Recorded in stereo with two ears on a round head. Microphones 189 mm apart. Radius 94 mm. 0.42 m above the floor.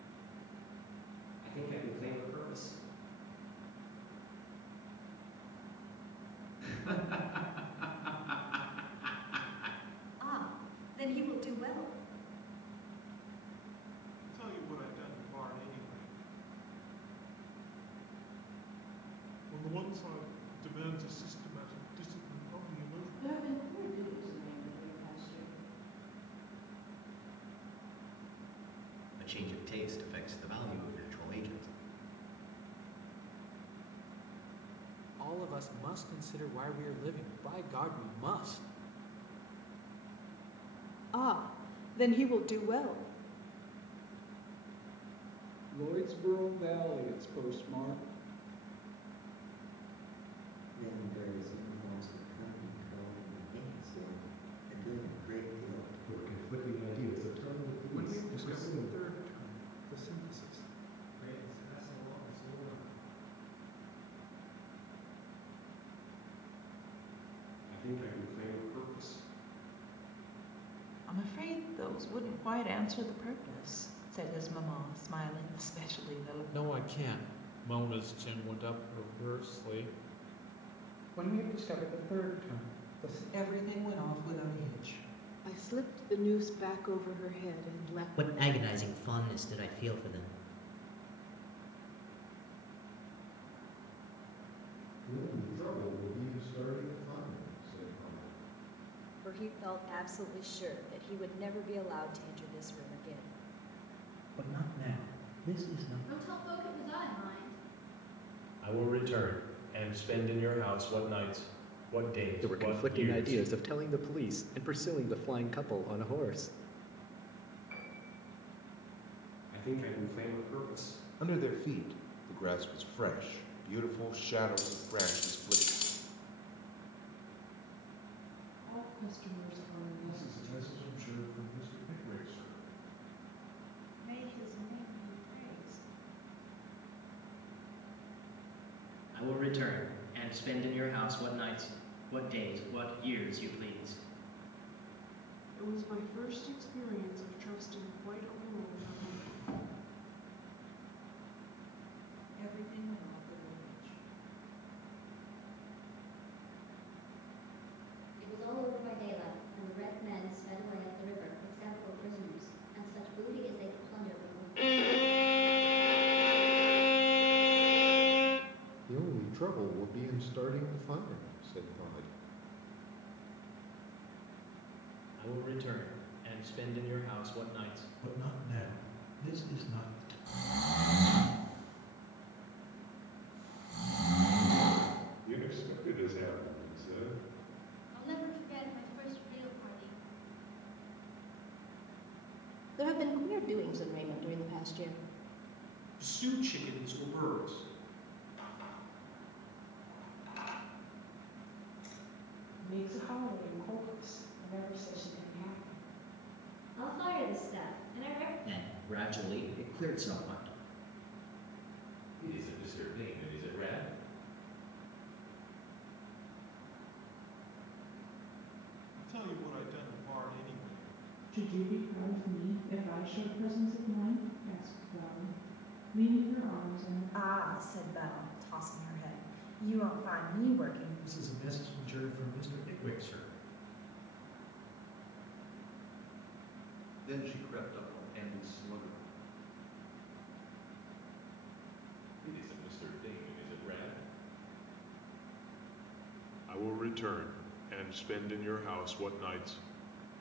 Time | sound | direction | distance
1.4 | a man speaking | 35° right (ahead or behind) | 4.5 m
6.6 | laughter | centre (ahead or behind) | 4 m
10.2 | a woman speaking | 65° right (ahead or behind) | 3 m
14.2 | a man speaking | 5° left (ahead or behind) | 3.5 m
19.5 | a man speaking | 25° right (ahead or behind) | 1.6 m
23.2 | a woman speaking | centre (ahead or behind) | 3 m
29.2 | a man speaking | 65° right (ahead or behind) | 2 m
35.2 | a man speaking | 25° right (ahead or behind) | 0.8 m
41.1 | a woman speaking | 25° left (ahead or behind) | 0.8 m
45.7 | a woman speaking | 20° right (ahead or behind) | 1.3 m
50.8 | a man speaking | 45° right (ahead or behind) | 5.5 m
56.1 | a man speaking | 40° left (ahead or behind) | 3.5 m
57.9 | a man speaking | 55° right (ahead or behind) | 3.5 m
61.2 | a man speaking | 30° left (ahead or behind) | 4 m
67.7 | a man speaking | 5° left (ahead or behind) | 3.5 m
71.1 | a woman speaking | 5° left (ahead or behind) | 1.2 m
76.5 | a man speaking | 30° left (ahead or behind) | 1.2 m
81.2 | a man speaking | centre (ahead or behind) | 1.6 m
83.3 | a woman speaking | 25° left (ahead or behind) | 2.5 m
85.5 | a woman speaking | 20° left (ahead or behind) | 0.9 m
88.2 | a man speaking | 40° left (ahead or behind) | 1.5 m
95.1 | a man speaking | 20° left (ahead or behind) | 5 m
99.2 | a woman speaking | centre (ahead or behind) | 0.9 m
104.4 | a man speaking | 50° right (ahead or behind) | 1.5 m
106.1 | a woman speaking | 5° left (ahead or behind) | 6 m
108.6 | a man speaking | 45° right (ahead or behind) | 1.8 m
112.4 | a man speaking | centre (ahead or behind) | 0.8 m
117.7 | a piano | 10° right (ahead or behind) | 4.5 m
119.5 | a man speaking | 10° left (ahead or behind) | 5.5 m
121.2 | a man speaking | 25° left (ahead or behind) | 1.1 m
124.6 | a dropped coin | 25° left (ahead or behind) | 1.8 m
128.7 | a woman speaking | 20° right (ahead or behind) | 6.5 m
130.1 | a man speaking | 30° right (ahead or behind) | 2.5 m
134.0 | a woman speaking | 60° right (ahead or behind) | 2.5 m
139.1 | a man speaking | 45° right (ahead or behind) | 3.5 m
145.6 | a woman speaking | 5° left (ahead or behind) | 3.5 m
148.8 | a drawer | 10° left (ahead or behind) | 2.5 m
152.4 | a woman speaking | 5° right (ahead or behind) | 5.5 m
158.2 | a woman speaking | 5° right (ahead or behind) | 7 m
164.6 | a violin | 35° left (ahead or behind) | 0.7 m
168.9 | a man speaking | 25° right (ahead or behind) | 1.0 m
175.2 | a man speaking | 30° right (ahead or behind) | 1.3 m
178.0 | a man speaking | 30° left (ahead or behind) | 4 m
180.3 | snoring | 60° right (ahead or behind) | 3.5 m
185.2 | a man speaking | 40° right (ahead or behind) | 6 m
187.9 | a woman speaking | 25° left (ahead or behind) | 3 m
192.8 | a woman speaking | 15° right (ahead or behind) | 1.2 m
196.0 | a man speaking | 50° right (ahead or behind) | 3 m
198.4 | a running tap | 25° left (ahead or behind) | 5 m
202.6 | a woman speaking | 10° left (ahead or behind) | 2.5 m
206.8 | a woman speaking | 30° right (ahead or behind) | 4.5 m
208.4 | a man speaking | 30° right (ahead or behind) | 5 m
212.2 | a man speaking | 30° left (ahead or behind) | 5.5 m
219.0 | a man speaking | 35° right (ahead or behind) | 2.5 m
221.3 | a woman speaking | 35° right (ahead or behind) | 5.5 m
227.1 | a woman speaking | 15° left (ahead or behind) | 1.5 m
231.0 | a man speaking | 30° left (ahead or behind) | 4.5 m
237.0 | a man speaking | 10° right (ahead or behind) | 5 m
242.2 | a man speaking | 25° right (ahead or behind) | 1.6 m
246.5 | a man speaking | centre (ahead or behind) | 1.0 m